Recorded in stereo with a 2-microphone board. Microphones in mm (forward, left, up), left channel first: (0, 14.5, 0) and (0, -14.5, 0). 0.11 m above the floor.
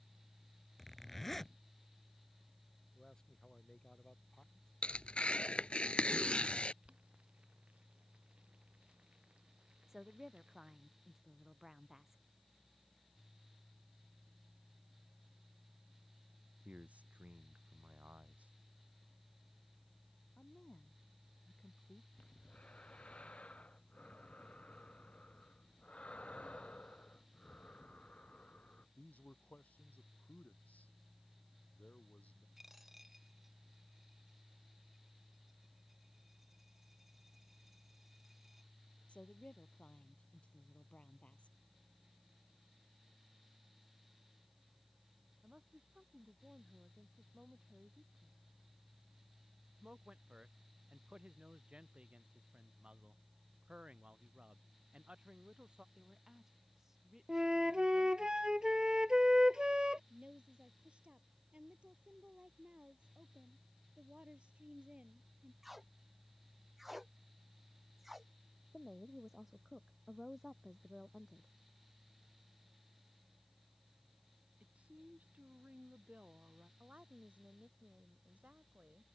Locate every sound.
0.8 s a zipper: 10° left (ahead or behind)
3.0 s a man speaking: 25° left (ahead or behind)
4.8 s tearing paper: 40° left (ahead or behind)
6.8 s boiling: 40° right (ahead or behind)
9.9 s a woman speaking: 10° right (ahead or behind)
16.6 s a man speaking: 55° right (ahead or behind)
20.4 s a woman speaking: 50° left (ahead or behind)
22.1 s breathing: 50° left (ahead or behind)
29.0 s a man speaking: 70° left (ahead or behind)
32.6 s a dropped coin: 5° right (ahead or behind)
39.1 s a woman speaking: 50° left (ahead or behind)
45.4 s a woman speaking: 25° right (ahead or behind)
49.8 s a man speaking: 35° right (ahead or behind)
56.0 s a woman speaking: 10° right (ahead or behind)
57.3 s a flute: 30° right (ahead or behind)
60.1 s a woman speaking: 40° right (ahead or behind)
65.6 s tape being pulled: 5° right (ahead or behind)
68.7 s a woman speaking: 5° right (ahead or behind)
74.6 s a woman speaking: 45° right (ahead or behind)
76.8 s a woman speaking: 55° right (ahead or behind)